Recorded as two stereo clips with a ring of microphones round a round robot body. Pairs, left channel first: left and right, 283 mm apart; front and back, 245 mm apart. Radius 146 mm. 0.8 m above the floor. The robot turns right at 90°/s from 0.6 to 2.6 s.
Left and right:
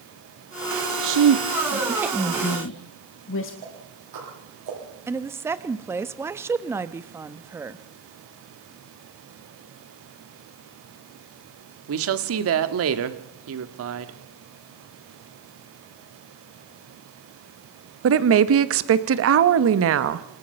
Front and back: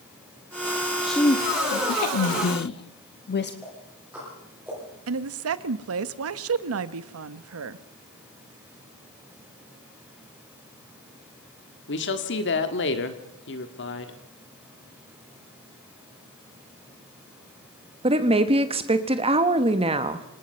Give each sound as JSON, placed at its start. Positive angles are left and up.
{"t": 1.0, "sound": "a woman speaking", "azimuth_deg": -100, "distance_m": 1.1}
{"t": 3.6, "sound": "ticking", "azimuth_deg": -95, "distance_m": 10.0}
{"t": 5.1, "sound": "a woman speaking", "azimuth_deg": -170, "distance_m": 1.0}
{"t": 11.9, "sound": "a woman speaking", "azimuth_deg": -50, "distance_m": 1.6}
{"t": 18.0, "sound": "a woman speaking", "azimuth_deg": -115, "distance_m": 1.2}